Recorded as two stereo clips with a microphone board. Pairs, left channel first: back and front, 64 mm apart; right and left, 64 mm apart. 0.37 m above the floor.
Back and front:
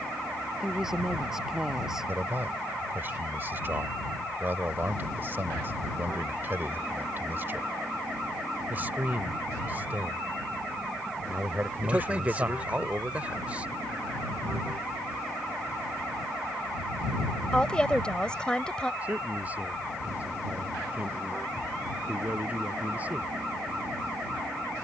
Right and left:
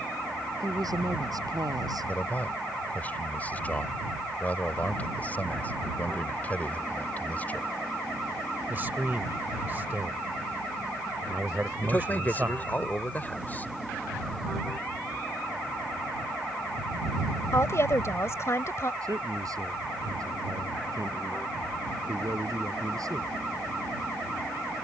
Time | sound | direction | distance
0.6 | a woman speaking | 85° left | ?
2.1 | a man speaking | 40° right | ?
8.7 | a man speaking | 45° left | ?
11.8 | a man speaking | 55° right | ?
17.5 | a woman speaking | 110° right | ?
19.0 | a man speaking | 65° left | ?